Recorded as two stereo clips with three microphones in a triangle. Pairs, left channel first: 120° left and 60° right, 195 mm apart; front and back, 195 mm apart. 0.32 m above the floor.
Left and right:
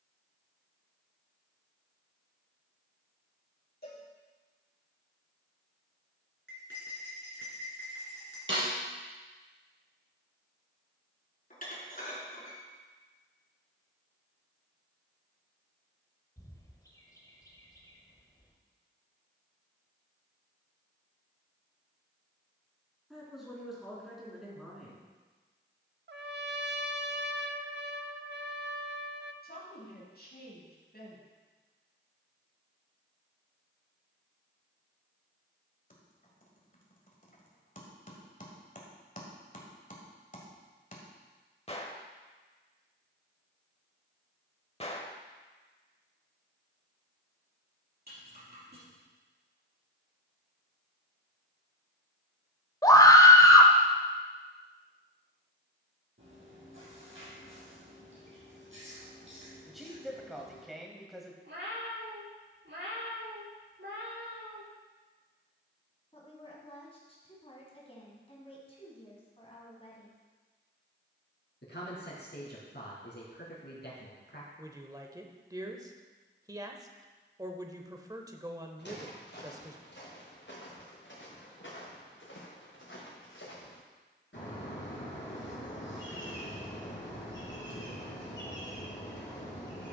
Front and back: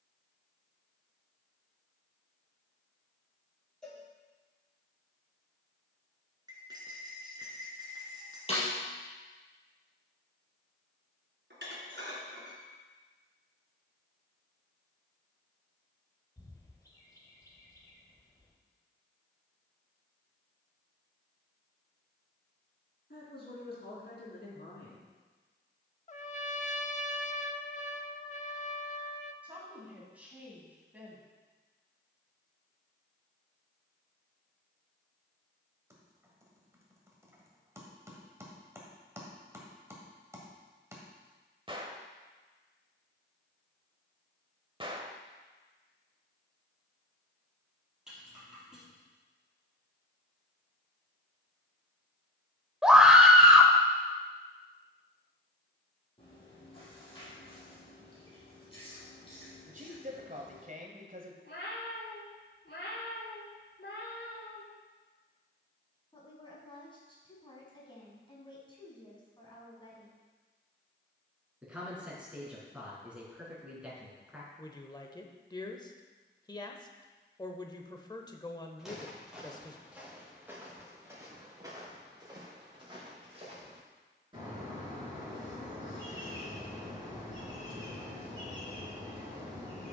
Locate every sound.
3.8 s a cowbell: 85° left, 5 m
6.5 s cutlery clinking: 110° left, 2.5 m
8.5 s a snare drum: 60° right, 3.5 m
11.5 s dishes clattering: 160° left, 2.5 m
16.4 s a bird: 60° left, 1.3 m
23.1 s a man speaking: 30° left, 3.5 m
26.1 s a trumpet: 50° right, 0.6 m
29.4 s a woman speaking: 100° left, 2.5 m
35.9 s typing on a keyboard: 110° left, 1.7 m
41.7 s a gunshot: 140° left, 0.9 m
48.1 s a rattle: 95° right, 4.5 m
52.8 s a scream: 100° left, 0.9 m
56.2 s chewing: 65° right, 4 m
59.7 s a man speaking: 150° right, 1.5 m
61.4 s a cat meowing: 35° right, 3.5 m
66.1 s a woman speaking: 60° left, 2.5 m
71.6 s a man speaking: 95° left, 4 m
74.6 s a woman speaking: 25° right, 0.9 m
78.8 s footsteps: 90° left, 5 m; by 83.8 s 125° left, 3.5 m
84.3 s a bird: 115° left, 4.5 m